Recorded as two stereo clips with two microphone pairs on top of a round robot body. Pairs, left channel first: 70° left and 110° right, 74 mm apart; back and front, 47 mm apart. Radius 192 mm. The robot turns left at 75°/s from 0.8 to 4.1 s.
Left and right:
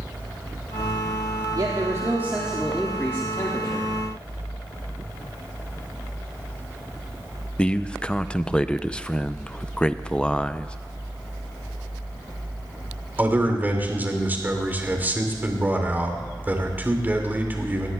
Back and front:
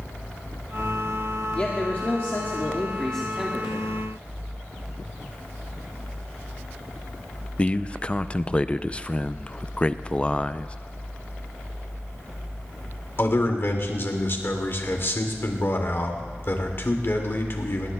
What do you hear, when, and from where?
1.6 s a man speaking: 125° right, 1.8 m; by 3.9 s 60° left, 1.8 m
7.6 s a man speaking: 135° left, 0.7 m
13.2 s a man speaking: straight behind, 2 m